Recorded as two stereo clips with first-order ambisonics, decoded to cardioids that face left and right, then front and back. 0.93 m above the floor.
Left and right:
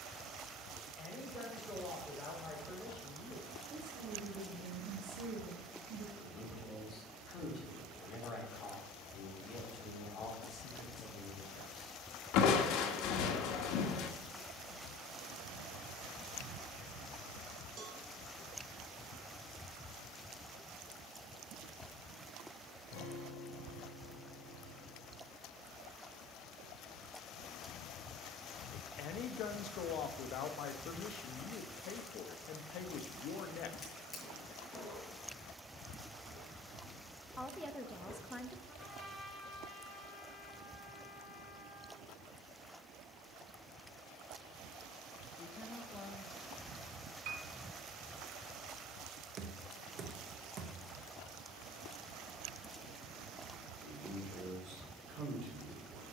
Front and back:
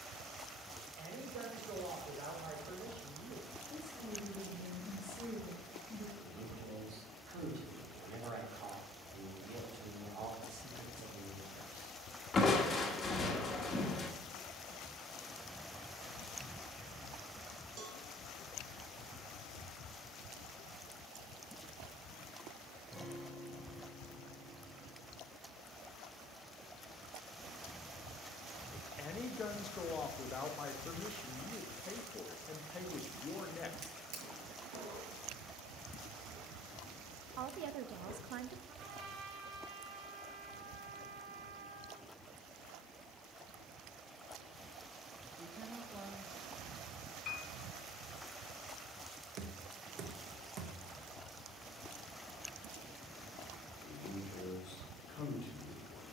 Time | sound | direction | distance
0.7 | a man speaking | 175° right | 4 m
3.7 | a woman speaking | 80° right | 4 m
6.2 | a man speaking | 150° left | 3.5 m
12.3 | crushing | 70° left | 1.0 m
17.8 | a cowbell | 140° right | 1.3 m
22.9 | a guitar | 90° left | 1.6 m
28.7 | a man speaking | 65° left | 0.8 m
33.8 | a drawer | 175° left | 3.5 m
37.4 | a woman speaking | 175° left | 0.6 m
38.7 | a trumpet | 165° left | 1.2 m
45.4 | a woman speaking | 140° left | 0.8 m
47.2 | a piano | 60° right | 2.5 m
49.4 | knocking | 140° right | 0.8 m
53.8 | a man speaking | 45° right | 3.5 m